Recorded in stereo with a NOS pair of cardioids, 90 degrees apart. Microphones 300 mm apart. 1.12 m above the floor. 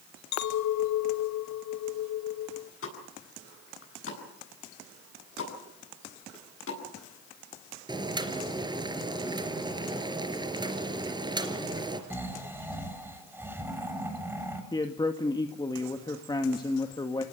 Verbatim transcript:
He had broken equally with her friends and with her wife.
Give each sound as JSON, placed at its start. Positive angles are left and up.
{"t": 0.3, "sound": "a clink", "azimuth_deg": 65, "distance_m": 0.7}
{"t": 2.8, "sound": "a pop", "azimuth_deg": 45, "distance_m": 9.5}
{"t": 7.9, "sound": "boiling", "azimuth_deg": -15, "distance_m": 3.5}
{"t": 12.1, "sound": "snoring", "azimuth_deg": -5, "distance_m": 8.5}
{"t": 14.7, "sound": "a man speaking", "azimuth_deg": 15, "distance_m": 1.6}